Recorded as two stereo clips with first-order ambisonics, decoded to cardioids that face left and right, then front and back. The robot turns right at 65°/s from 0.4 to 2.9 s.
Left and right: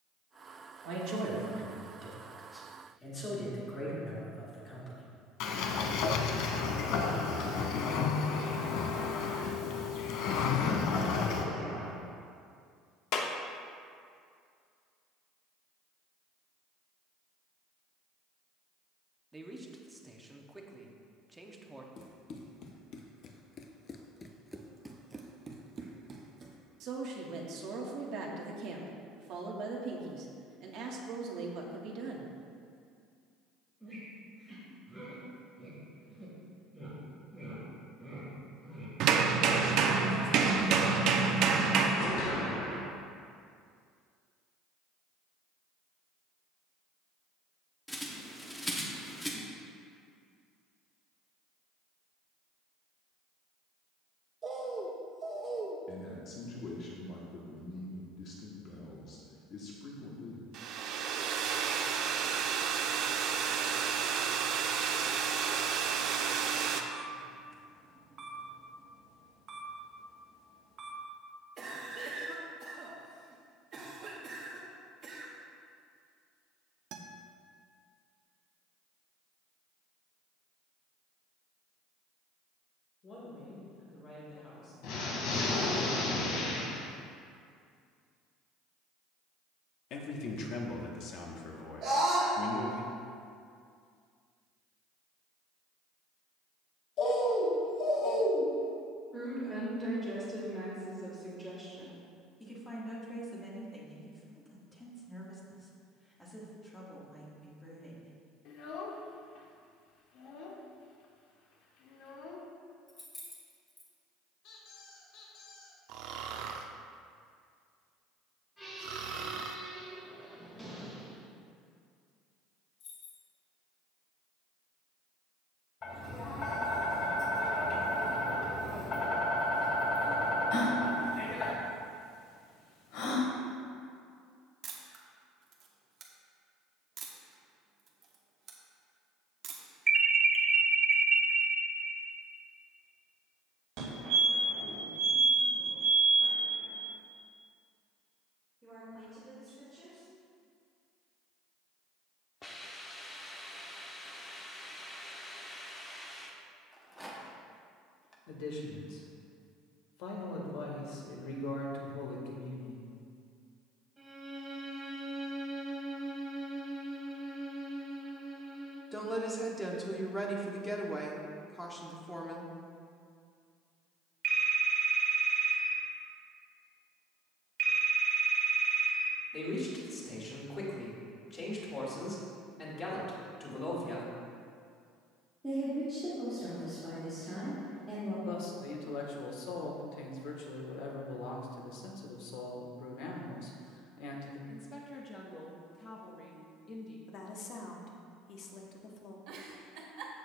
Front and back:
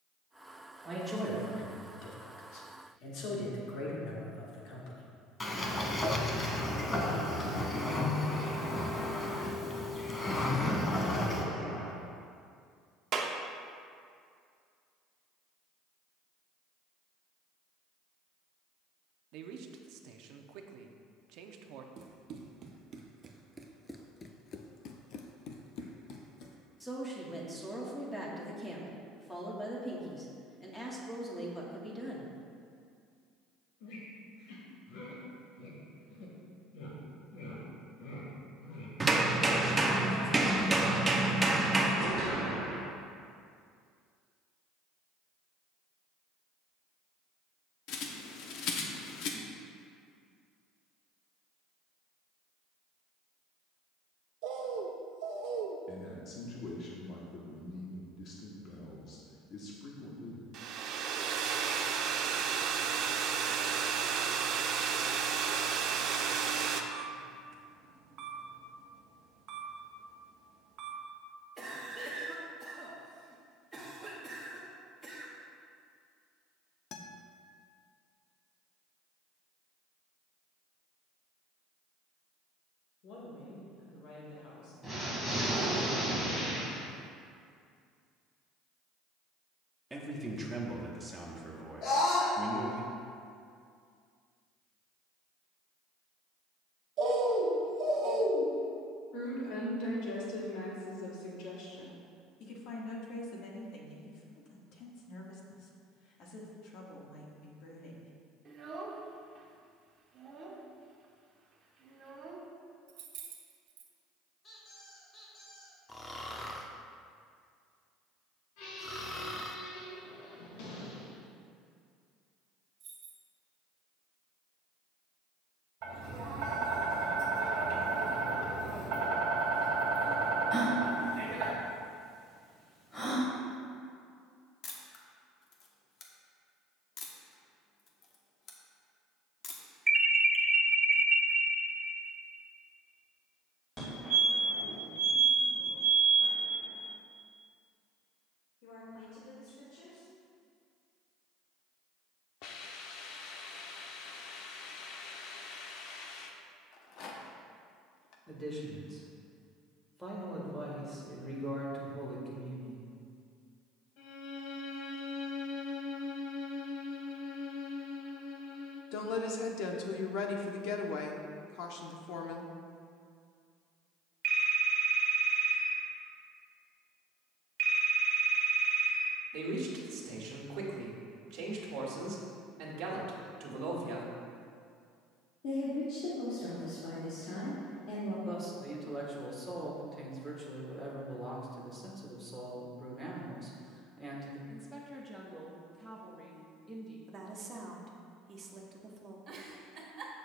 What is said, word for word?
I enjoy working with difficulties, and so did the greater number of the company. They reached the station quickly, changed horse. So she went sorrowfully back to the camp, followed by the Pinkies, and asked Rosalie what could be done. An accentuation like the ringing of distant bells is frequently One wing, at the right of the house, everything trembled at the sound of her voice. Window open. Rude, undigested masses of suggestion. He could find no trace of anything, yet he felt a tense nervousness, as if trouble might be brewing. No. No. No. Acquainted with the scriptures? Additions. Final advice in regard to Holy Communion. Don't let us head down till you're ready for the getaway, cautioned the foreman. They reached the station quickly, changed horses, and galloped to Volovya. They had reached the post office by this time, and while thus the intellectual soul contains virtually whatever belongs to the sensitive soul of brute animals, and Inspector General, Cavalry, Indy. Without a sound, he slipped to the floor.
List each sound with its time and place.
0.8 s a man speaking: 110° right, 2 m; by 5.0 s 20° left, 2 m
5.4 s a sliding door: 75° left, 1.0 m
13.1 s a clap: 125° left, 0.8 m
19.3 s a man speaking: 170° right, 0.8 m
22.0 s running footsteps: 135° left, 1.4 m; by 26.6 s 25° right, 1.6 m
26.8 s a woman speaking: 85° right, 1.4 m
33.8 s a squeak: 5° right, 2.5 m
39.0 s hammering: 105° right, 0.8 m
42.0 s a whoosh: 100° left, 2.5 m
47.9 s a bird: 5° left, 0.9 m
54.4 s a bird: 160° right, 1.0 m
55.9 s a man speaking: 45° left, 1.2 m
60.5 s a hair dryer: 135° right, 0.6 m
66.9 s a camera shutter: 145° right, 1.2 m
71.6 s a cough: 105° right, 1.1 m
76.9 s a guitar: 45° right, 0.7 m
83.0 s a woman speaking: 30° left, 2 m
84.8 s an explosion: 80° left, 2.5 m
89.9 s a man speaking: 95° left, 1.1 m
91.8 s a scream: 40° right, 2.5 m
97.0 s a bird: 135° left, 2.5 m
99.1 s a woman speaking: straight ahead, 3 m
102.4 s a woman speaking: 10° left, 1.6 m
108.5 s a child speaking: 120° left, 1.3 m
112.9 s keys jangling: 170° left, 1.1 m
114.4 s a squeak: 70° left, 2 m
115.9 s snoring: 75° right, 0.7 m
118.6 s a squeak: 5° left, 2.5 m
122.8 s keys jangling: 130° left, 1.1 m
125.8 s tapping: 145° left, 2.5 m
130.5 s a gasp: 75° left, 1.9 m
134.6 s a camera shutter: 45° right, 1.1 m
139.9 s an alarm: 125° right, 0.6 m
143.8 s a fire alarm: 70° right, 2.5 m
148.6 s a woman speaking: 15° right, 2 m
152.4 s a hiss: 15° left, 0.9 m
156.7 s a rattle: 5° left, 1.0 m
158.3 s a man speaking: 85° left, 1.9 m
164.0 s a violin: 10° right, 1.4 m
168.9 s a woman speaking: 5° left, 1.0 m
174.2 s a phone ringing: 135° right, 1.2 m
179.3 s a man speaking: 155° left, 2 m
185.4 s a woman speaking: straight ahead, 2 m
188.2 s a man speaking: 90° left, 1.5 m
194.5 s a woman speaking: 95° left, 1.1 m
197.1 s a woman speaking: 125° left, 1.1 m
199.3 s a giggle: 120° right, 1.5 m